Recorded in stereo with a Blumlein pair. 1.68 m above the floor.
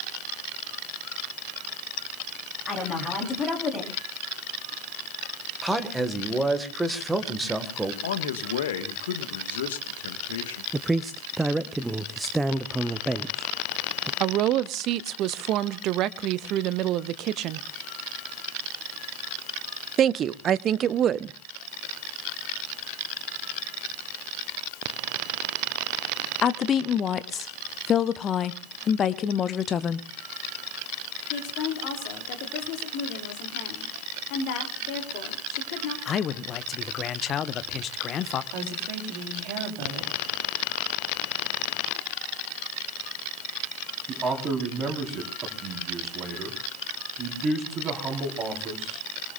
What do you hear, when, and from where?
2.7 s a woman speaking: 20° left, 4.5 m
5.6 s a man speaking: 5° right, 2 m
8.0 s a man speaking: 60° left, 1.7 m
10.7 s a man speaking: 10° right, 0.7 m
14.2 s a woman speaking: 35° right, 0.7 m
20.0 s a woman speaking: 30° right, 0.6 m
26.4 s a woman speaking: 25° left, 0.8 m
31.3 s a woman speaking: 45° left, 3.5 m
36.0 s a man speaking: 25° left, 1.0 m
38.5 s a woman speaking: 45° right, 4 m
44.1 s a man speaking: 20° right, 4.5 m